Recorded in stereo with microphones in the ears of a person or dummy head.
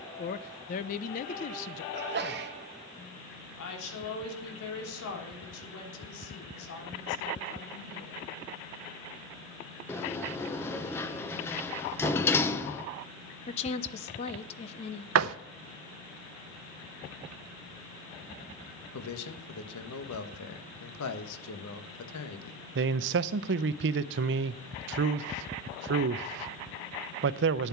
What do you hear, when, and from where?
0.2 s a man speaking: 40° left (ahead or behind), 0.7 m
1.9 s a sneeze: 55° right (ahead or behind), 1.3 m
3.6 s a woman speaking: 75° left (ahead or behind), 3 m
9.9 s a sliding door: 10° left (ahead or behind), 0.9 m
13.5 s a woman speaking: 30° left (ahead or behind), 0.8 m
15.2 s a door slam: 85° right, 0.5 m
18.9 s a man speaking: 80° left, 1.6 m
22.8 s a man speaking: 65° right (ahead or behind), 0.6 m